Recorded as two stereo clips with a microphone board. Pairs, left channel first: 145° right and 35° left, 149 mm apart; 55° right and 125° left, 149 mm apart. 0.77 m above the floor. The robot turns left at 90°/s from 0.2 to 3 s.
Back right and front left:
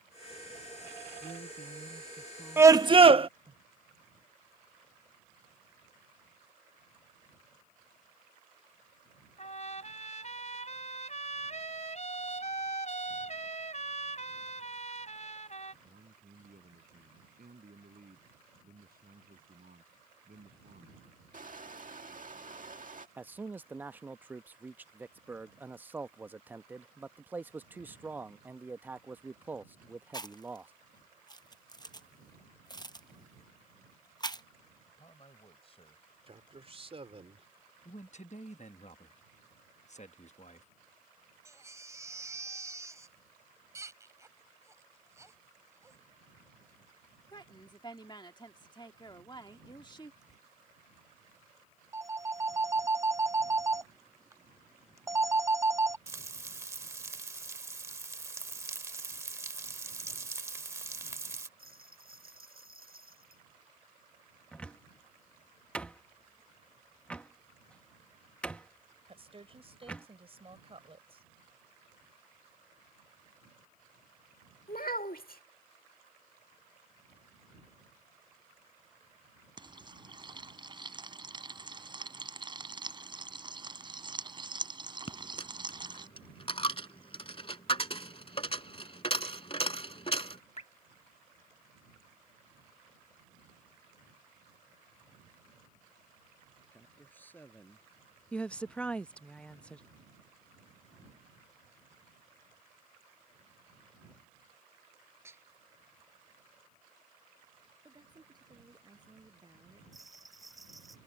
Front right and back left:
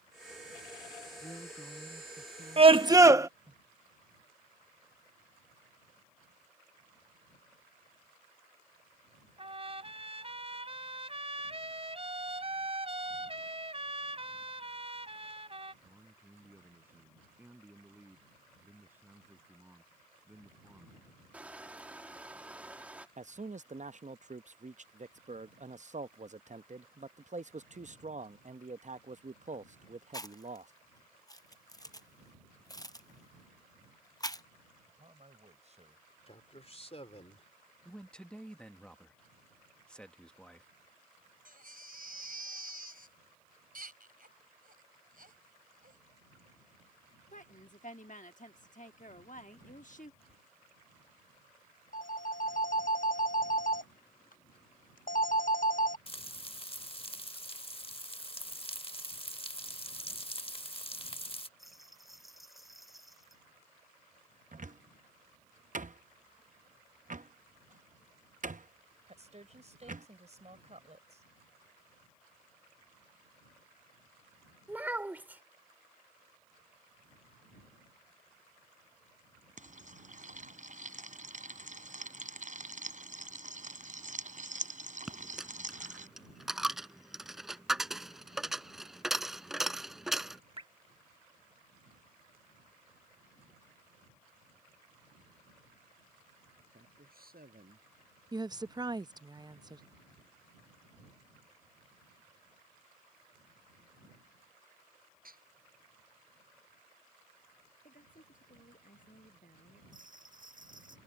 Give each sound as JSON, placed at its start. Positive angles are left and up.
{"t": 1.2, "sound": "a woman speaking", "azimuth_deg": -105}
{"t": 2.6, "sound": "a scream", "azimuth_deg": 105}
{"t": 9.4, "sound": "a trumpet", "azimuth_deg": 175}
{"t": 15.8, "sound": "a man speaking", "azimuth_deg": 50}
{"t": 21.3, "sound": "crushing", "azimuth_deg": 45}
{"t": 23.2, "sound": "a man speaking", "azimuth_deg": 110}
{"t": 30.1, "sound": "chewing", "azimuth_deg": -105}
{"t": 34.9, "sound": "a man speaking", "azimuth_deg": 165}
{"t": 36.3, "sound": "a man speaking", "azimuth_deg": -10}
{"t": 37.9, "sound": "a man speaking", "azimuth_deg": -140}
{"t": 41.5, "sound": "a baby crying", "azimuth_deg": 105}
{"t": 47.3, "sound": "a woman speaking", "azimuth_deg": -85}
{"t": 50.2, "sound": "tearing paper", "azimuth_deg": -5}
{"t": 51.9, "sound": "a phone ringing", "azimuth_deg": -35}
{"t": 56.1, "sound": "frying", "azimuth_deg": -30}
{"t": 61.6, "sound": "a bell", "azimuth_deg": 35}
{"t": 64.5, "sound": "a cupboard door", "azimuth_deg": 135}
{"t": 69.1, "sound": "a woman speaking", "azimuth_deg": 85}
{"t": 74.7, "sound": "a child speaking", "azimuth_deg": -155}
{"t": 79.6, "sound": "frying", "azimuth_deg": 95}
{"t": 85.1, "sound": "a dropped coin", "azimuth_deg": -150}
{"t": 90.6, "sound": "dripping", "azimuth_deg": 175}
{"t": 96.7, "sound": "a man speaking", "azimuth_deg": 135}
{"t": 98.3, "sound": "a woman speaking", "azimuth_deg": 140}
{"t": 105.2, "sound": "dishes clattering", "azimuth_deg": 110}
{"t": 107.8, "sound": "a woman speaking", "azimuth_deg": -30}
{"t": 109.9, "sound": "a bell", "azimuth_deg": 125}